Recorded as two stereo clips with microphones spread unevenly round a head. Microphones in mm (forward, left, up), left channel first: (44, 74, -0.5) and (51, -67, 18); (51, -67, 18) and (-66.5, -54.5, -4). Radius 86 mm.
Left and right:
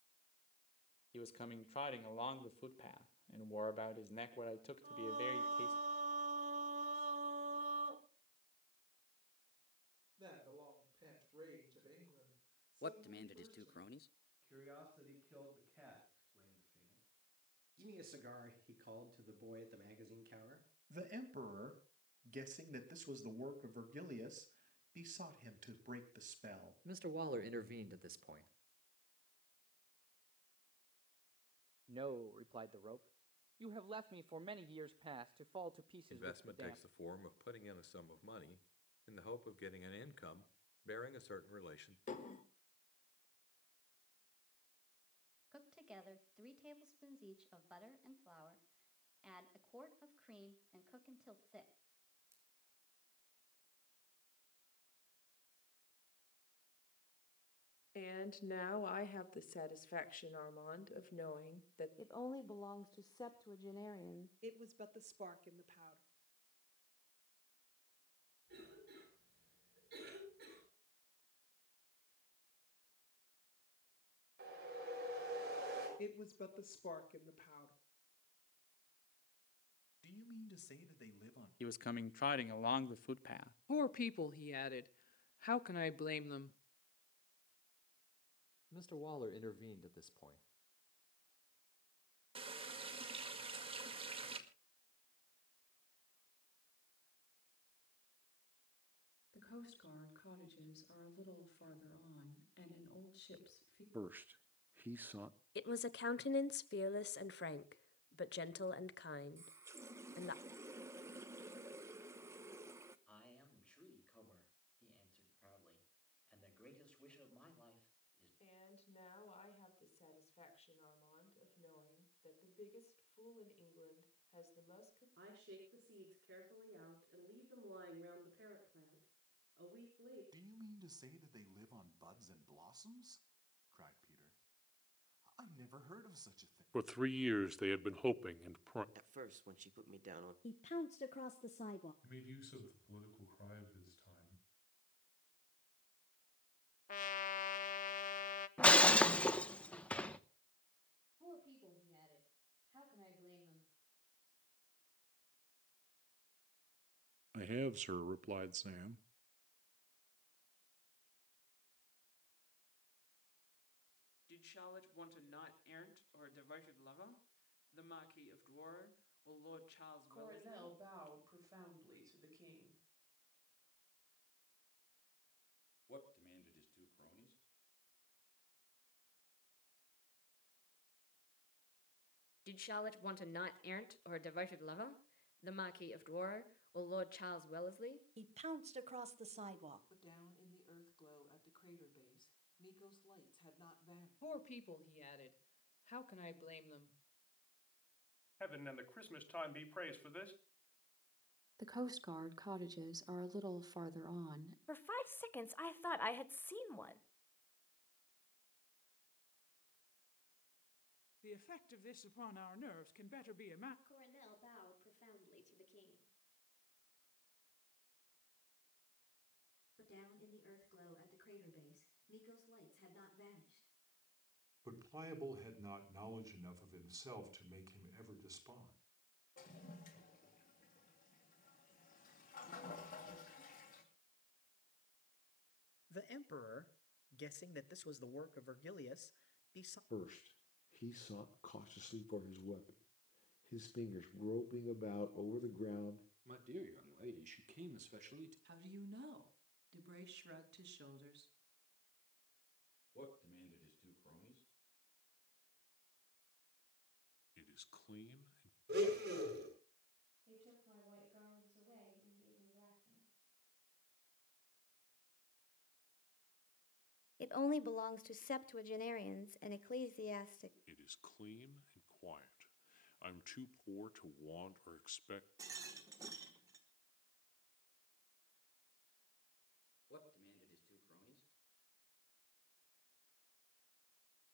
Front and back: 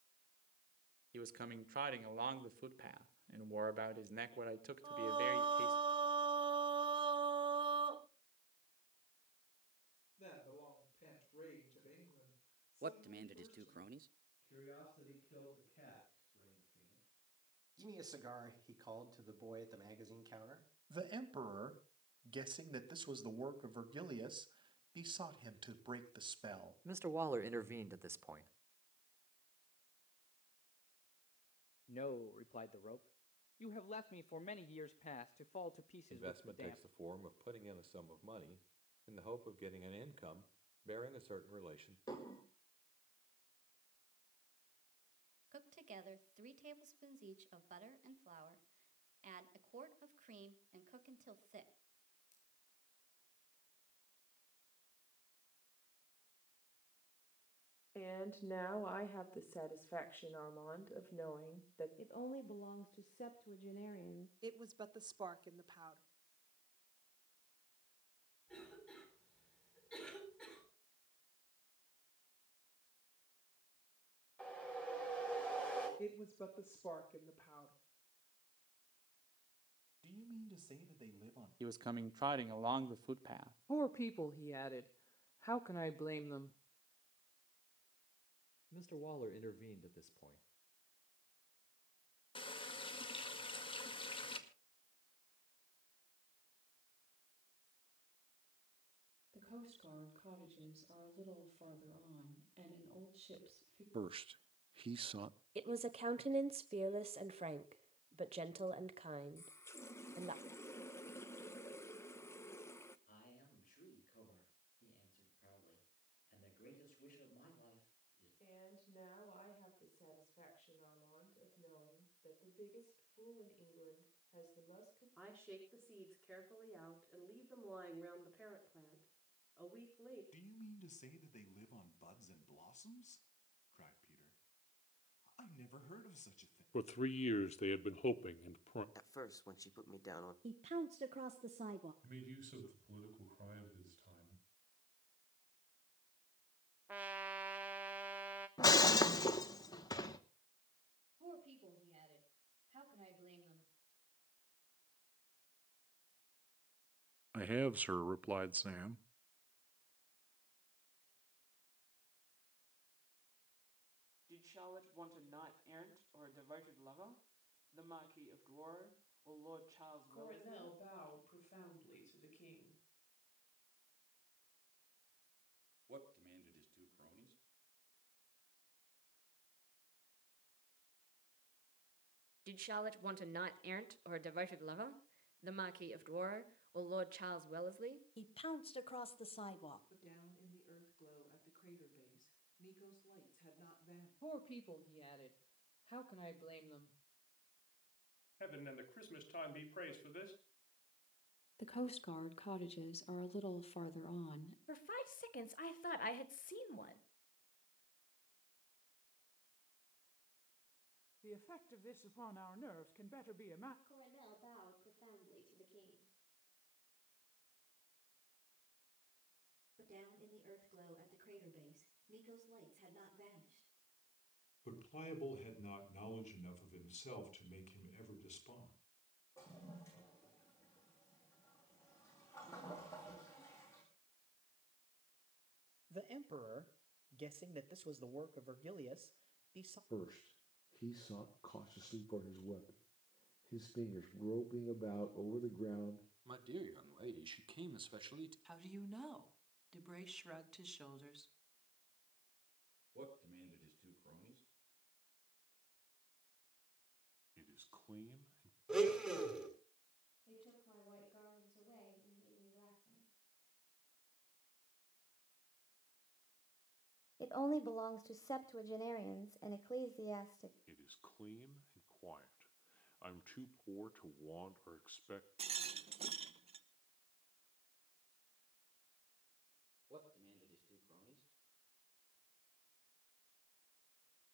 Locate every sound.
1.1 s a man speaking: 155° left, 1.4 m
4.8 s singing: 135° right, 0.6 m
10.2 s a woman speaking: 30° right, 7.5 m
12.8 s a man speaking: 135° left, 0.6 m
14.4 s a man speaking: 10° right, 8 m
17.8 s a man speaking: 130° right, 3 m
20.9 s a man speaking: 135° right, 2.5 m
26.9 s a man speaking: 115° right, 1.3 m
31.9 s a man speaking: 30° right, 0.7 m
36.1 s a man speaking: 110° left, 1.3 m
42.1 s dishes clattering: 60° left, 1.9 m
45.5 s a woman speaking: 170° right, 2 m
52.3 s scissors: 15° right, 7 m
58.0 s a woman speaking: 70° left, 1.7 m
62.0 s a woman speaking: 25° left, 1.3 m
64.4 s a woman speaking: 130° right, 1.4 m
68.5 s a cough: 85° right, 9 m
74.4 s a whoosh: 85° right, 7 m
76.0 s a woman speaking: 70° left, 2.0 m
80.0 s a man speaking: 105° left, 2 m
81.6 s a man speaking: 105° left, 0.6 m
83.7 s a woman speaking: 65° left, 0.8 m
88.7 s a man speaking: 35° left, 1.0 m
92.3 s a running tap: 40° right, 2.0 m
99.3 s a woman speaking: 115° left, 6.5 m
103.9 s a man speaking: 155° right, 0.7 m
105.5 s a woman speaking: 115° left, 1.1 m
109.4 s a running tap: 40° right, 0.9 m
113.1 s a man speaking: 10° left, 8.5 m
118.4 s a woman speaking: 50° left, 5 m
125.2 s a woman speaking: 90° right, 5 m
130.3 s a man speaking: 25° right, 2.5 m
136.7 s a man speaking: 5° right, 0.8 m
138.9 s a man speaking: 65° right, 1.2 m
140.4 s a woman speaking: 135° left, 0.9 m
142.0 s a man speaking: 130° left, 6.5 m
146.9 s a trumpet: 85° left, 0.8 m
148.6 s breaking glass: 5° left, 0.9 m
151.2 s a woman speaking: 160° right, 4 m
157.3 s a man speaking: 105° right, 0.5 m
164.3 s a woman speaking: 100° left, 3 m
170.1 s a woman speaking: 25° right, 8 m
175.9 s a man speaking: 140° left, 3 m
182.5 s a woman speaking: 140° left, 1.5 m
188.2 s a woman speaking: 45° right, 1.7 m
189.9 s a woman speaking: 35° left, 4.5 m
194.2 s a woman speaking: 55° left, 1.9 m
198.4 s a man speaking: 10° left, 3 m
201.6 s a woman speaking: 30° right, 1.5 m
204.7 s a woman speaking: 15° left, 1.6 m
211.2 s a woman speaking: 70° left, 1.1 m
213.8 s a woman speaking: 60° left, 5 m
219.8 s a woman speaking: 125° left, 4.5 m
224.7 s a man speaking: 25° right, 4.5 m
229.4 s a toilet flushing: 70° left, 3.5 m
235.9 s a man speaking: 115° left, 1.1 m
239.9 s a man speaking: 60° left, 1.4 m
246.2 s a man speaking: 140° right, 2 m
248.4 s a woman speaking: 100° right, 3 m
252.9 s a man speaking: 145° left, 5 m
257.4 s a man speaking: 95° left, 1.8 m
258.7 s a blender: 100° right, 7.5 m
260.3 s a woman speaking: 45° right, 9.5 m
267.2 s a woman speaking: 65° left, 1.4 m
270.7 s a man speaking: 70° left, 0.9 m
275.4 s a rattle: 150° right, 1.1 m
279.9 s a man speaking: 105° left, 6 m